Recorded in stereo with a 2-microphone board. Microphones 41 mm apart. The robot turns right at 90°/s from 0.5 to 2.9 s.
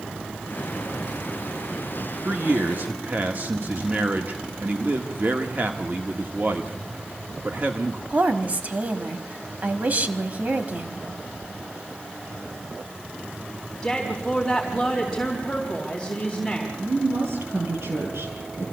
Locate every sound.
2.2 s a man speaking: 125° right, 1.5 m; by 8.0 s 70° right, 1.5 m
8.1 s a woman speaking: 40° right (ahead or behind), 1.7 m
13.8 s a woman speaking: centre (ahead or behind), 4 m
16.8 s a woman speaking: 75° right (ahead or behind), 8.5 m